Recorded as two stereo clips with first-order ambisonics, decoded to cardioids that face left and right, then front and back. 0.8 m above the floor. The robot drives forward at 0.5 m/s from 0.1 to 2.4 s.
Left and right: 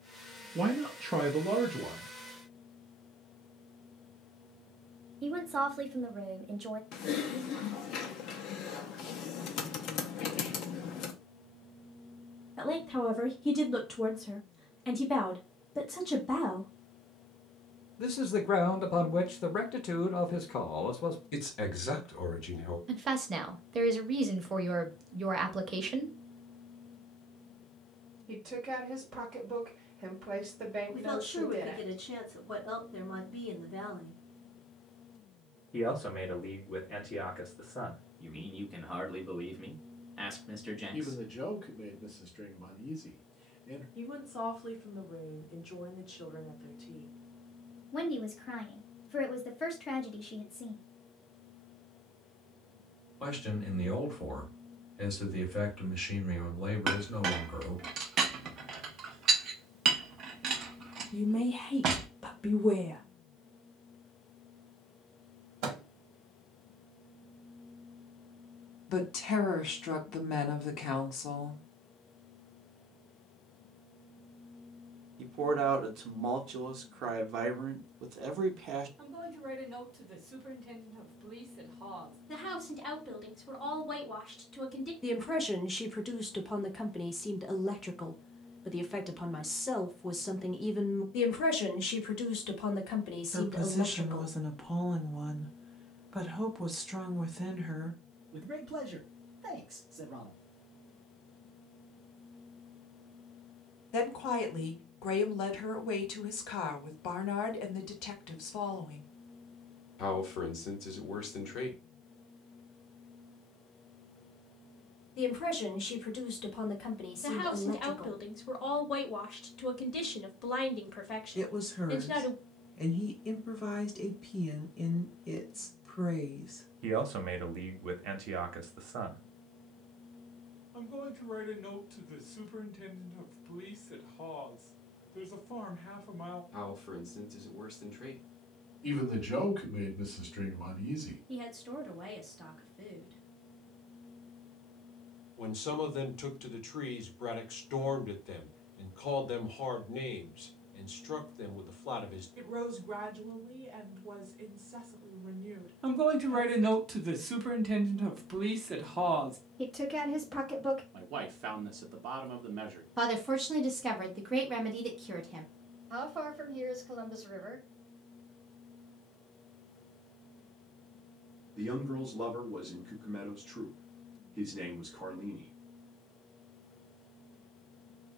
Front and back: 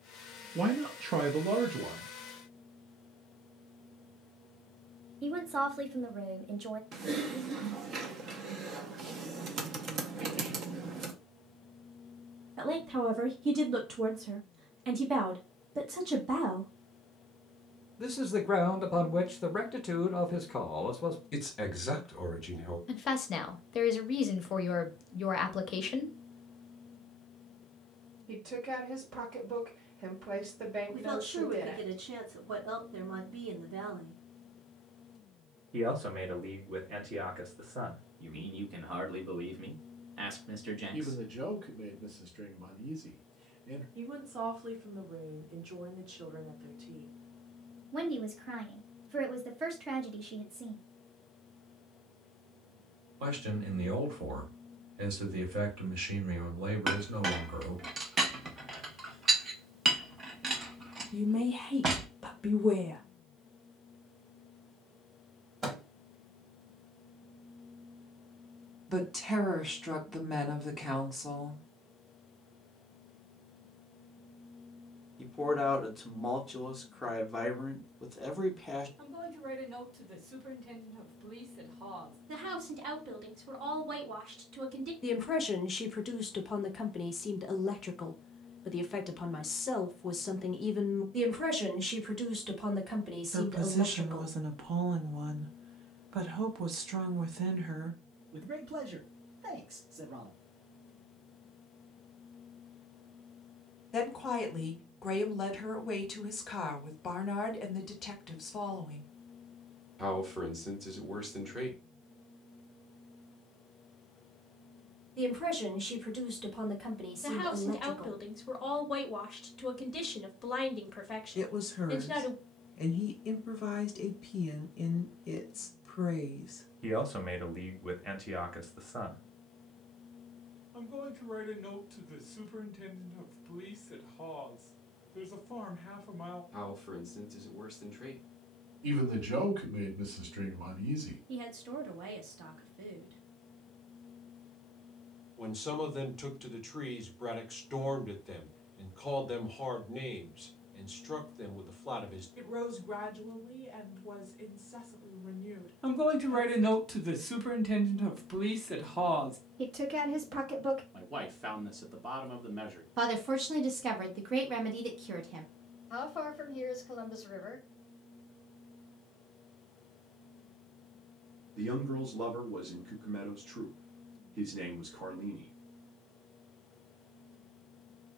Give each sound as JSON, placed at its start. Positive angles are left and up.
{"t": 0.6, "sound": "a man speaking", "azimuth_deg": -135, "distance_m": 0.5}
{"t": 5.2, "sound": "a woman speaking", "azimuth_deg": -150, "distance_m": 0.7}
{"t": 6.9, "sound": "typing on a keyboard", "azimuth_deg": 130, "distance_m": 0.6}
{"t": 12.6, "sound": "a woman speaking", "azimuth_deg": 160, "distance_m": 0.7}
{"t": 18.0, "sound": "a man speaking", "azimuth_deg": 65, "distance_m": 0.6}
{"t": 21.3, "sound": "a man speaking", "azimuth_deg": 65, "distance_m": 1.0}
{"t": 22.9, "sound": "a woman speaking", "azimuth_deg": -35, "distance_m": 0.6}
{"t": 28.3, "sound": "a woman speaking", "azimuth_deg": -150, "distance_m": 1.2}
{"t": 30.9, "sound": "a woman speaking", "azimuth_deg": 165, "distance_m": 1.5}
{"t": 35.7, "sound": "a man speaking", "azimuth_deg": 155, "distance_m": 1.2}
{"t": 38.2, "sound": "a man speaking", "azimuth_deg": 160, "distance_m": 0.9}
{"t": 40.9, "sound": "a man speaking", "azimuth_deg": 160, "distance_m": 1.1}
{"t": 44.0, "sound": "a woman speaking", "azimuth_deg": 150, "distance_m": 1.7}
{"t": 47.9, "sound": "a woman speaking", "azimuth_deg": 145, "distance_m": 0.9}
{"t": 53.2, "sound": "a man speaking", "azimuth_deg": 165, "distance_m": 1.7}
{"t": 56.9, "sound": "a clink", "azimuth_deg": -120, "distance_m": 0.5}
{"t": 61.1, "sound": "a woman speaking", "azimuth_deg": 45, "distance_m": 0.8}
{"t": 65.6, "sound": "a microwave", "azimuth_deg": -105, "distance_m": 0.8}
{"t": 68.9, "sound": "a woman speaking", "azimuth_deg": 95, "distance_m": 0.8}
{"t": 75.2, "sound": "a man speaking", "azimuth_deg": -85, "distance_m": 0.6}
{"t": 79.0, "sound": "a man speaking", "azimuth_deg": -135, "distance_m": 1.1}
{"t": 82.3, "sound": "a woman speaking", "azimuth_deg": 160, "distance_m": 1.6}
{"t": 85.0, "sound": "a woman speaking", "azimuth_deg": 25, "distance_m": 0.6}
{"t": 91.1, "sound": "a woman speaking", "azimuth_deg": 105, "distance_m": 1.0}
{"t": 93.3, "sound": "a woman speaking", "azimuth_deg": 180, "distance_m": 0.7}
{"t": 98.3, "sound": "a man speaking", "azimuth_deg": -150, "distance_m": 1.5}
{"t": 103.9, "sound": "a woman speaking", "azimuth_deg": 65, "distance_m": 1.0}
{"t": 110.0, "sound": "a man speaking", "azimuth_deg": 100, "distance_m": 1.0}
{"t": 115.2, "sound": "a woman speaking", "azimuth_deg": 105, "distance_m": 1.1}
{"t": 117.2, "sound": "a woman speaking", "azimuth_deg": 65, "distance_m": 0.9}
{"t": 121.3, "sound": "a woman speaking", "azimuth_deg": 30, "distance_m": 0.7}
{"t": 126.8, "sound": "a man speaking", "azimuth_deg": -95, "distance_m": 0.8}
{"t": 130.7, "sound": "a man speaking", "azimuth_deg": 75, "distance_m": 1.0}
{"t": 136.5, "sound": "a man speaking", "azimuth_deg": 95, "distance_m": 0.8}
{"t": 138.8, "sound": "a man speaking", "azimuth_deg": 165, "distance_m": 1.8}
{"t": 141.3, "sound": "a woman speaking", "azimuth_deg": -175, "distance_m": 1.1}
{"t": 145.4, "sound": "a man speaking", "azimuth_deg": 85, "distance_m": 0.9}
{"t": 152.4, "sound": "a woman speaking", "azimuth_deg": -95, "distance_m": 1.2}
{"t": 155.8, "sound": "a man speaking", "azimuth_deg": -120, "distance_m": 0.7}
{"t": 159.6, "sound": "a woman speaking", "azimuth_deg": 170, "distance_m": 1.1}
{"t": 160.9, "sound": "a man speaking", "azimuth_deg": -110, "distance_m": 0.6}
{"t": 163.0, "sound": "a woman speaking", "azimuth_deg": -170, "distance_m": 0.7}
{"t": 165.9, "sound": "a woman speaking", "azimuth_deg": -50, "distance_m": 0.8}
{"t": 171.6, "sound": "a man speaking", "azimuth_deg": 175, "distance_m": 0.9}